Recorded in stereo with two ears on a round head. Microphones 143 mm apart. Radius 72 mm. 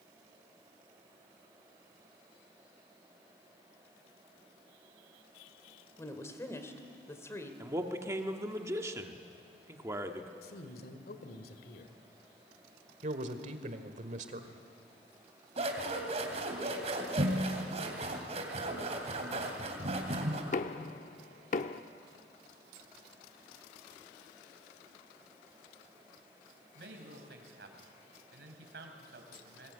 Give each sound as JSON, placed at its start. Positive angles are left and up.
{"t": 6.0, "sound": "a woman speaking", "side_deg": 20, "distance_m": 2.0}
{"t": 7.6, "sound": "a man speaking", "side_deg": -15, "distance_m": 1.4}
{"t": 10.4, "sound": "a man speaking", "side_deg": 65, "distance_m": 2.0}
{"t": 13.0, "sound": "a man speaking", "side_deg": -45, "distance_m": 1.7}
{"t": 15.6, "sound": "scissors", "side_deg": -40, "distance_m": 2.5}
{"t": 20.5, "sound": "knocking", "side_deg": 50, "distance_m": 0.7}
{"t": 26.8, "sound": "a man speaking", "side_deg": -75, "distance_m": 3.5}